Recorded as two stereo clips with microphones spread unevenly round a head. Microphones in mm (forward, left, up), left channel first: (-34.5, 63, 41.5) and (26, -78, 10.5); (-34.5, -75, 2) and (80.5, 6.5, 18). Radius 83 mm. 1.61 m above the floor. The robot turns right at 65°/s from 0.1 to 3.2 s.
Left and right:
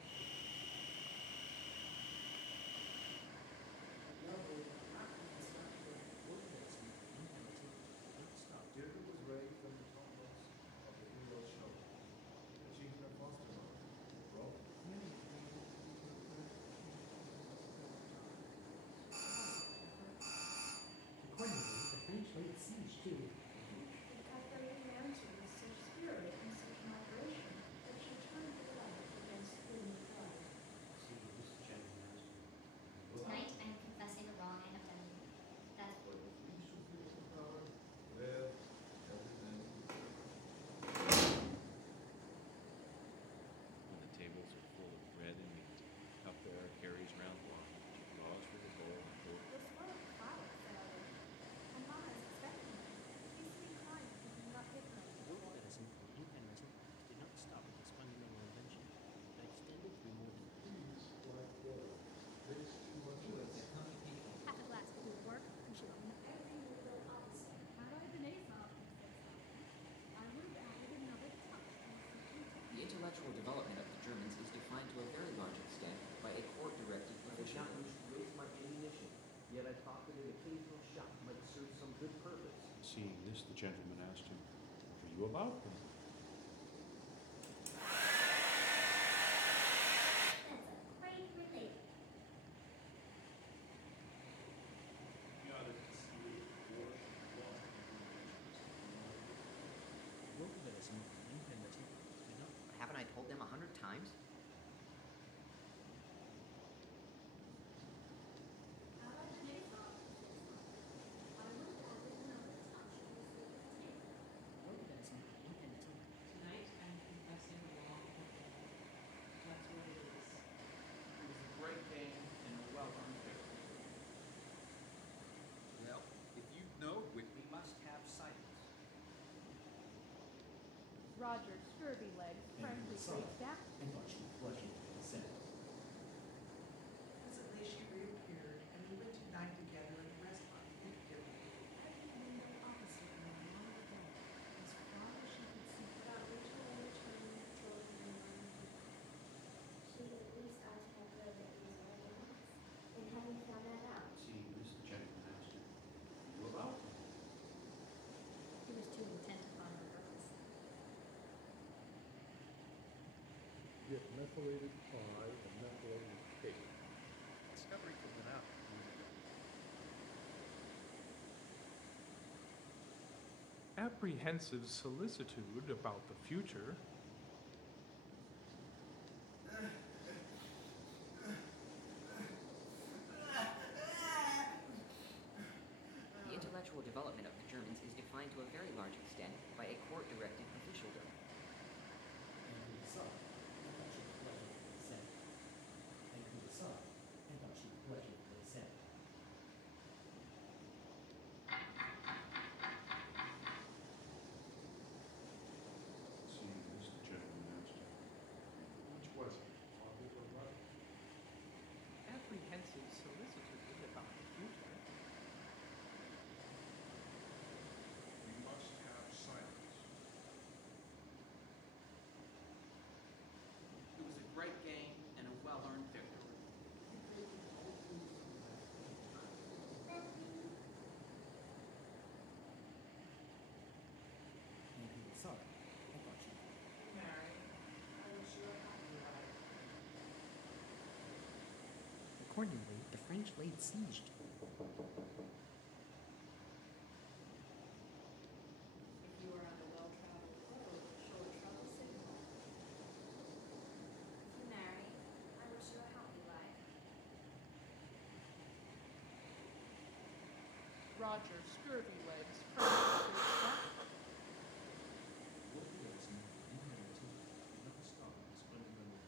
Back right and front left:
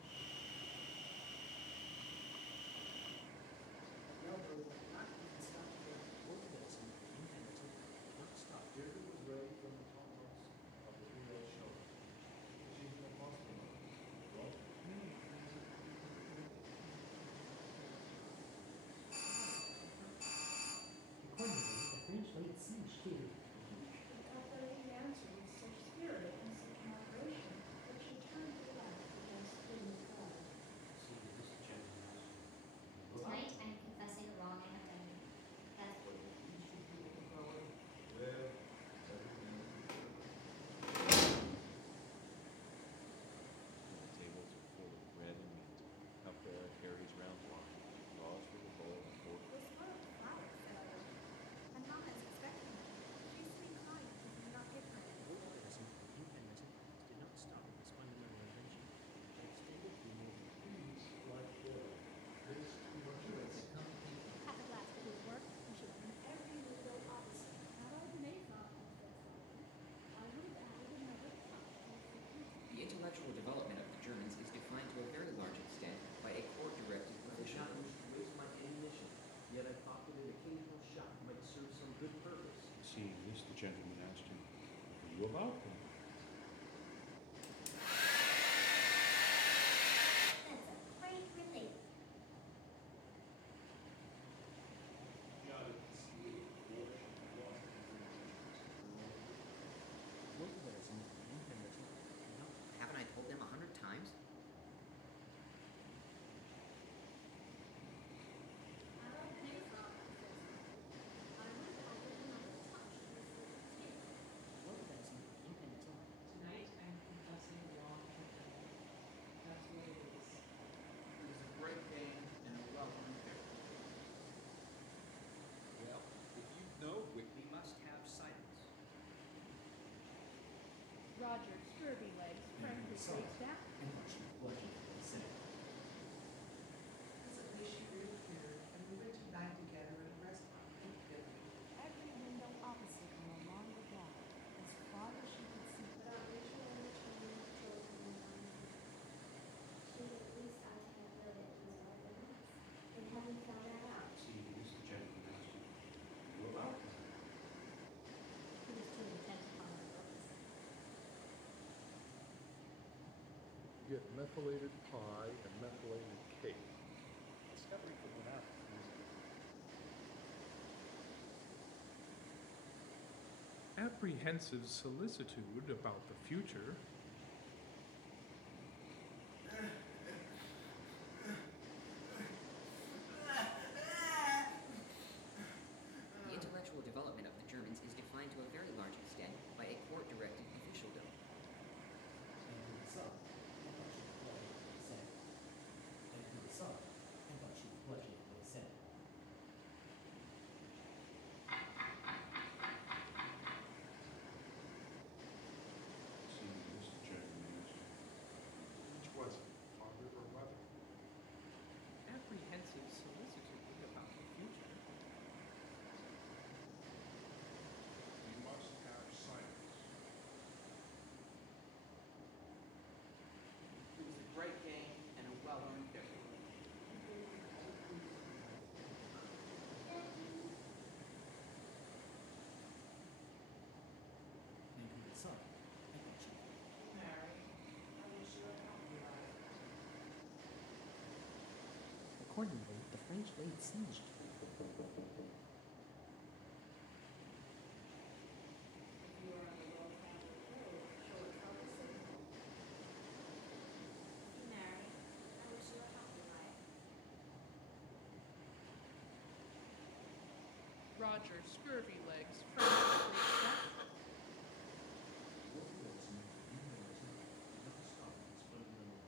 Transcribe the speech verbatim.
Jeg var i magten af snakke for undladelsen indkalder til retsstart. David was ready from the torments of the Israel show. She's an apostle. Well, the French late sea still. The calculating answer with such spirit and such moderation that she turned her back against hidden pride. See, this is gentleman. Tonight I'm confessing the wrong I have done. That's good. Well, the tables are full of bread and meat. Up there are carries round wine, logs for the bowl and pork. This was flowers, said I. And Mom is expecting me. She seemed kind because I'm not different. Old medicine, you and medicine, did not stop at this fundamental invention, but extended through more than these like water. This too much of it. At the last bit of work, you should learn every little opposite. Had I been able to I would have added another touch. The intellectual development of the Germans is defined to a very large extent by a court-directed provision. I did not wish to waste my ammunition, yet I thought that an occasional shot might serve some good purpose. Seeing this, the gentleman asked him, "What are you about then?" That's a great relief. Haven't I told them a hundred times? Tonight I'm confessing the wrong of God. That's what it is. It was a great thing and a love unfaithful. Well, if you know it, we must have silence. Roger Scurvy-Legs framed his face down. And watching blushing in the Senate. Presently she reappeared, and we went to dine together at a restaurant in Piccadilly. Every window opposite no longer dark, as far as she could see. Without Rachel and the children, children and she at least ought to have heard that he was my parents. And having found that out. See, Mister Gentleman asked you, "You about that?" He was too intent upon the purpose. Get methylated pie and methylated cake. Discovery could have been out music. Apprehensive solicitude about the future. The intellectual development of the Germans is defined to a very large extent by a court-directed officialdom. And so, and thought she was blushing for the Senate. And who was sorry, and thought she was blushing for the Senate. See, Mister Gentleman asked you, which was it, father or mother? Apprehensive solicitude about the future. We must have silence. It was a great game and a well-earned victory. And who was sorry, I thought she was. Mary, I wish you were happy about it. Accordingly, the French laid siege to it. If you are on a well-traveled road, show the trouble signal. Mary, I wish you a happy life. Roger Scurvy-Legs framed his face down. What was it? You know, it is not stop this fundamental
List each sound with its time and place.
4.1 s a man speaking: 115° right, 3.5 m
6.2 s a man speaking: 105° right, 2 m
8.7 s a man speaking: 125° left, 2.5 m
14.8 s a woman speaking: 50° left, 1.0 m
19.1 s a doorbell: 130° right, 2.0 m
21.2 s a man speaking: 90° left, 1.9 m
24.1 s a woman speaking: 130° left, 5.5 m
31.0 s a man speaking: 105° right, 6 m
33.2 s a woman speaking: 140° left, 4.5 m
36.0 s a man speaking: 95° right, 5.5 m
39.9 s a rattle: 145° right, 1.3 m
43.9 s a man speaking: 145° left, 0.7 m
49.5 s a woman speaking: 140° right, 1.7 m
55.2 s a man speaking: 70° left, 0.6 m
60.6 s a man speaking: 125° right, 6.5 m
63.2 s a man speaking: 75° left, 2.5 m
64.5 s a woman speaking: 130° left, 0.8 m
66.2 s a woman speaking: 115° right, 5.5 m
67.8 s a woman speaking: 95° left, 0.8 m
72.7 s a man speaking: 175° left, 1.6 m
77.3 s a man speaking: 145° right, 1.2 m
82.8 s a man speaking: 165° left, 1.0 m
87.4 s a hair dryer: 140° right, 1.0 m
90.4 s a woman speaking: 125° right, 7.5 m
95.4 s a man speaking: 130° left, 4 m
100.3 s a man speaking: 135° left, 0.8 m
102.7 s a man speaking: 160° right, 1.2 m
109.0 s a woman speaking: 125° right, 7.5 m
114.6 s a man speaking: 120° left, 1.6 m
116.2 s a woman speaking: 80° left, 3.5 m
121.2 s a woman speaking: 155° right, 2.5 m
125.8 s a man speaking: 95° left, 0.9 m
127.3 s a man speaking: 175° right, 1.8 m
131.2 s a woman speaking: straight behind, 0.6 m
132.6 s a man speaking: 160° right, 3.5 m
137.2 s a woman speaking: 105° left, 4.5 m
141.8 s a woman speaking: 65° right, 1.1 m
146.0 s a woman speaking: 95° left, 4 m
149.8 s a woman speaking: 150° left, 4 m
154.2 s a man speaking: 145° right, 3.5 m
158.7 s a woman speaking: 130° left, 2.0 m
163.8 s a man speaking: 35° right, 0.6 m
167.5 s a man speaking: 95° left, 0.7 m
173.8 s a man speaking: 160° right, 0.6 m
179.4 s crying: 135° right, 3 m
186.2 s a man speaking: 160° right, 1.1 m
192.5 s a man speaking: 115° left, 3.5 m
196.1 s a man speaking: 110° right, 6 m
201.5 s ticking: 135° left, 2 m
206.3 s a man speaking: 165° left, 2.5 m
208.8 s a man speaking: 120° right, 2.5 m
212.1 s a man speaking: 155° right, 1.1 m
218.2 s a man speaking: 120° left, 3 m
224.0 s a woman speaking: 110° left, 2 m
226.8 s a man speaking: 125° left, 5.5 m
229.9 s a child speaking: 150° left, 3 m
234.8 s a man speaking: 175° right, 1.2 m
236.6 s a woman speaking: 110° left, 6 m
242.2 s a man speaking: 150° left, 0.6 m
244.2 s knocking: 155° right, 0.8 m
249.0 s a woman speaking: 100° left, 3.5 m
254.2 s a woman speaking: 95° left, 1.9 m
260.9 s a woman speaking: 135° right, 0.8 m
262.6 s breathing: 140° right, 1.1 m
265.4 s a man speaking: 135° left, 2.5 m